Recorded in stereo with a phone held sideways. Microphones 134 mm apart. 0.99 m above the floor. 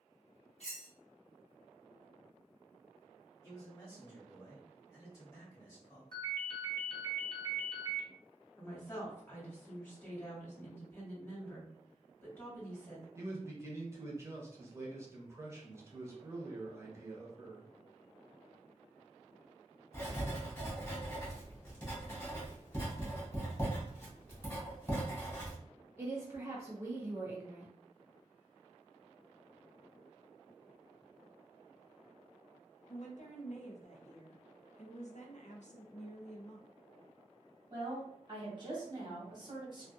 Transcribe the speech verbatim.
He was a messenger boy, and a tobacconist book. For myself, I'd as soon stayed out as an independent member, but Daugherty said he was beginning to adjust his latest impressions to his earlier idea of her. It is perhaps we who are ignorant. I went there in May of that year, and was then absent nearly a month. Well, I have just now a sort of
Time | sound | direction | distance
0.6 | cutlery clinking | 55° left (ahead or behind) | 1.1 m
3.4 | a man speaking | 20° left (ahead or behind) | 1.6 m
6.1 | a ringtone | 35° left (ahead or behind) | 1.3 m
8.6 | a woman speaking | 20° left (ahead or behind) | 1.5 m
13.2 | a man speaking | 20° right (ahead or behind) | 0.8 m
19.9 | writing | 20° left (ahead or behind) | 1.5 m
26.0 | a woman speaking | 20° right (ahead or behind) | 0.6 m
32.9 | a woman speaking | 65° left (ahead or behind) | 0.6 m
37.7 | a woman speaking | 35° right (ahead or behind) | 1.1 m